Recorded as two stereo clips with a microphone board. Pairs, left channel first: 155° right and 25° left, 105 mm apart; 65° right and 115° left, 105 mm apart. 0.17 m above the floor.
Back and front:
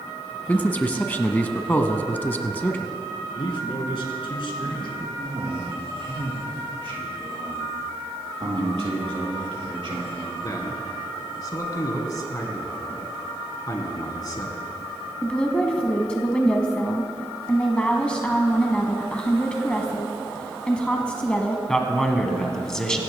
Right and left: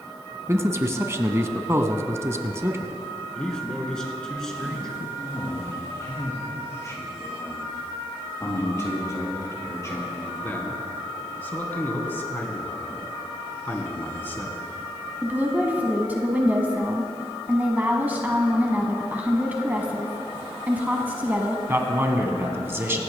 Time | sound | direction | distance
0.5 | a man speaking | 140° left | 1.1 m
3.4 | a man speaking | 150° right | 2.5 m
5.2 | a man speaking | 5° right | 5 m
10.4 | a man speaking | 130° right | 2 m
15.2 | a woman speaking | 145° left | 1.2 m
21.7 | a man speaking | 125° left | 1.7 m